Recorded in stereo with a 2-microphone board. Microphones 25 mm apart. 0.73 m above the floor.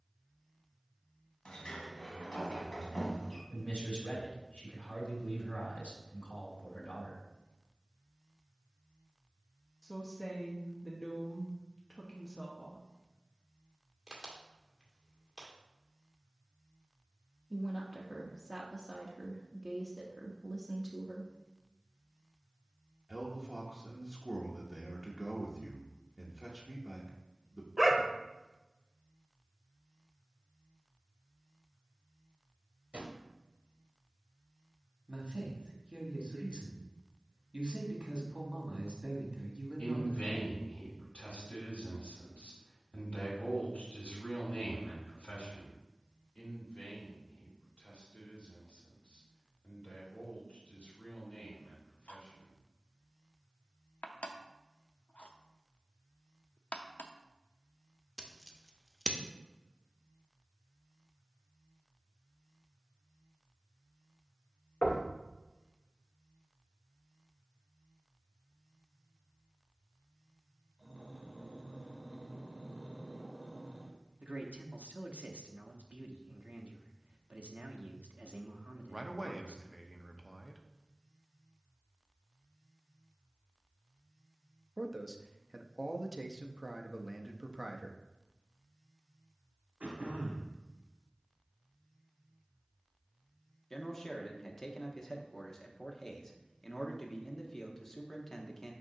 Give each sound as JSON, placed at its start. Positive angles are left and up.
{"t": 1.4, "sound": "a sliding door", "side_deg": 40, "distance_m": 1.3}
{"t": 3.5, "sound": "a man speaking", "side_deg": 65, "distance_m": 2.5}
{"t": 9.8, "sound": "a woman speaking", "side_deg": 25, "distance_m": 0.9}
{"t": 14.1, "sound": "a crack", "side_deg": -25, "distance_m": 1.9}
{"t": 17.5, "sound": "a woman speaking", "side_deg": -35, "distance_m": 0.7}
{"t": 23.1, "sound": "a man speaking", "side_deg": -25, "distance_m": 0.8}
{"t": 27.8, "sound": "a dog barking", "side_deg": -10, "distance_m": 0.6}
{"t": 32.9, "sound": "a drawer", "side_deg": -70, "distance_m": 1.0}
{"t": 35.1, "sound": "a man speaking", "side_deg": -45, "distance_m": 1.5}
{"t": 39.8, "sound": "a man speaking", "side_deg": 60, "distance_m": 2.0}
{"t": 46.4, "sound": "a man speaking", "side_deg": 60, "distance_m": 2.0}
{"t": 52.1, "sound": "cutlery clinking", "side_deg": 65, "distance_m": 0.5}
{"t": 58.2, "sound": "scissors", "side_deg": 15, "distance_m": 0.7}
{"t": 64.8, "sound": "knocking", "side_deg": 75, "distance_m": 1.6}
{"t": 70.8, "sound": "breathing", "side_deg": -35, "distance_m": 1.0}
{"t": 74.2, "sound": "a man speaking", "side_deg": -60, "distance_m": 0.9}
{"t": 78.9, "sound": "a man speaking", "side_deg": -25, "distance_m": 0.7}
{"t": 84.8, "sound": "a man speaking", "side_deg": -30, "distance_m": 0.5}
{"t": 89.8, "sound": "throat clearing", "side_deg": -65, "distance_m": 2.0}
{"t": 93.7, "sound": "a man speaking", "side_deg": 20, "distance_m": 1.0}